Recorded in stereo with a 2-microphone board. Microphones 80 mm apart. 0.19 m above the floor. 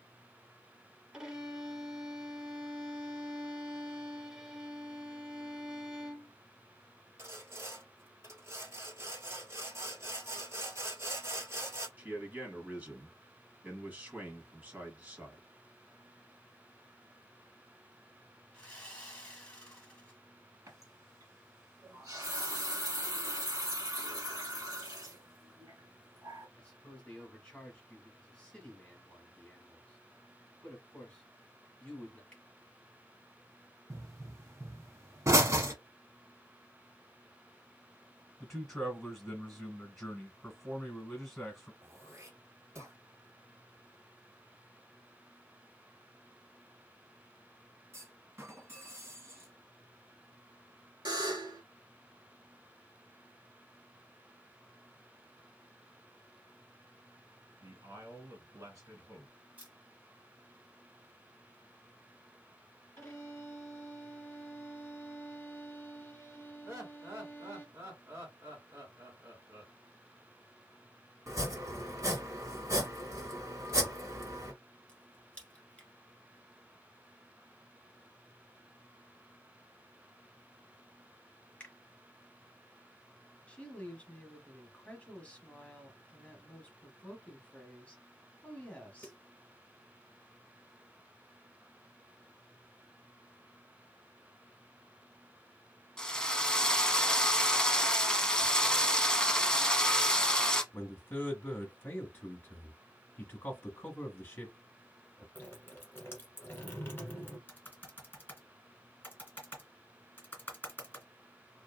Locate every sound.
1.1 s a violin: 10° right (ahead or behind), 0.8 m
7.2 s sawing: 40° right (ahead or behind), 1.4 m
12.0 s a man speaking: 25° right (ahead or behind), 1.2 m
18.5 s sawing: 15° left (ahead or behind), 1.3 m
20.7 s a running tap: 50° right (ahead or behind), 1.2 m
26.6 s a man speaking: 15° left (ahead or behind), 1.4 m
32.3 s a finger snap: 10° left (ahead or behind), 1.7 m
33.9 s a pop: 40° right (ahead or behind), 0.6 m
38.4 s a man speaking: 5° left (ahead or behind), 1.5 m
41.8 s throat clearing: 40° right (ahead or behind), 1.7 m
47.9 s a clunk: 35° right (ahead or behind), 2 m
51.0 s a buzzer: 65° right (ahead or behind), 1.1 m
57.6 s a man speaking: 40° right (ahead or behind), 2.0 m
59.6 s a camera shutter: 20° right (ahead or behind), 1.7 m
63.0 s a violin: 30° left (ahead or behind), 1.4 m
66.7 s laughter: 35° right (ahead or behind), 1.7 m
71.3 s chopping: 45° right (ahead or behind), 1.7 m
74.9 s a crack: 15° left (ahead or behind), 1.2 m
81.6 s a finger snap: 20° left (ahead or behind), 1.3 m
83.5 s a woman speaking: 20° left (ahead or behind), 1.0 m
89.0 s a snare drum: 20° left (ahead or behind), 1.5 m
96.0 s a drill: 10° left (ahead or behind), 0.6 m
100.7 s a man speaking: 30° left (ahead or behind), 1.2 m
105.3 s dripping: 30° left (ahead or behind), 1.3 m
107.5 s typing on a keyboard: 25° left (ahead or behind), 2 m